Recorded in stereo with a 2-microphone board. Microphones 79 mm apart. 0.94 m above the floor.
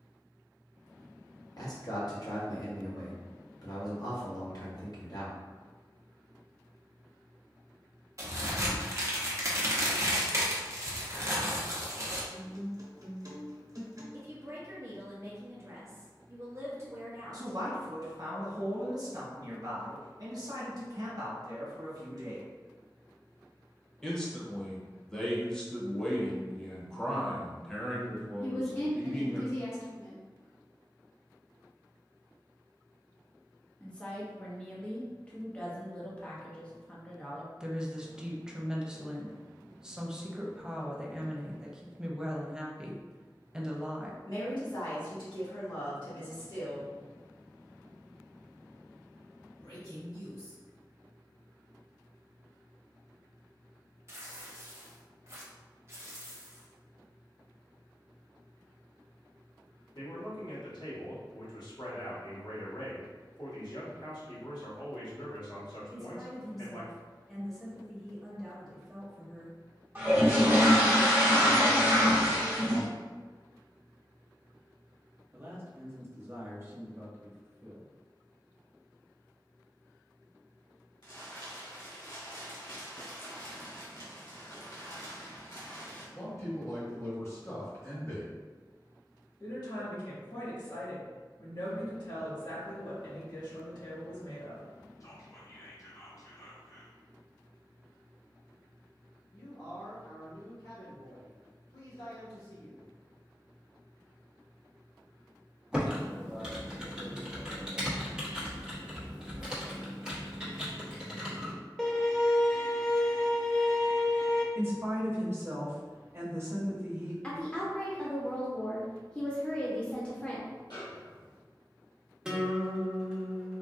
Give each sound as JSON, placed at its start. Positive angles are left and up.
{"t": 1.6, "sound": "a man speaking", "side_deg": 55, "distance_m": 1.3}
{"t": 8.2, "sound": "a crack", "side_deg": -40, "distance_m": 0.8}
{"t": 12.3, "sound": "a guitar", "side_deg": -50, "distance_m": 1.0}
{"t": 14.1, "sound": "a woman speaking", "side_deg": -35, "distance_m": 0.6}
{"t": 17.3, "sound": "a man speaking", "side_deg": -55, "distance_m": 1.2}
{"t": 24.0, "sound": "a man speaking", "side_deg": 10, "distance_m": 0.8}
{"t": 28.4, "sound": "a woman speaking", "side_deg": 30, "distance_m": 0.6}
{"t": 33.8, "sound": "a woman speaking", "side_deg": 15, "distance_m": 0.9}
{"t": 37.6, "sound": "a woman speaking", "side_deg": -10, "distance_m": 0.5}
{"t": 44.2, "sound": "a woman speaking", "side_deg": 70, "distance_m": 1.6}
{"t": 49.6, "sound": "a man speaking", "side_deg": 65, "distance_m": 1.9}
{"t": 54.1, "sound": "tearing paper", "side_deg": -35, "distance_m": 0.7}
{"t": 59.9, "sound": "a man speaking", "side_deg": 75, "distance_m": 1.6}
{"t": 65.9, "sound": "a woman speaking", "side_deg": 0, "distance_m": 1.3}
{"t": 70.0, "sound": "a toilet flushing", "side_deg": -25, "distance_m": 1.1}
{"t": 75.3, "sound": "a man speaking", "side_deg": -30, "distance_m": 1.3}
{"t": 81.0, "sound": "crumpling", "side_deg": 65, "distance_m": 1.4}
{"t": 86.2, "sound": "a man speaking", "side_deg": 35, "distance_m": 1.5}
{"t": 89.4, "sound": "a woman speaking", "side_deg": 70, "distance_m": 1.7}
{"t": 95.0, "sound": "whispering", "side_deg": 45, "distance_m": 0.9}
{"t": 99.3, "sound": "a man speaking", "side_deg": 65, "distance_m": 1.2}
{"t": 105.7, "sound": "typing on a keyboard", "side_deg": -10, "distance_m": 1.0}
{"t": 111.8, "sound": "a violin", "side_deg": 5, "distance_m": 0.6}
{"t": 114.5, "sound": "a woman speaking", "side_deg": -30, "distance_m": 1.2}
{"t": 117.2, "sound": "a woman speaking", "side_deg": 15, "distance_m": 0.6}
{"t": 120.7, "sound": "a snare drum", "side_deg": 65, "distance_m": 1.2}
{"t": 122.2, "sound": "a guitar", "side_deg": -10, "distance_m": 0.7}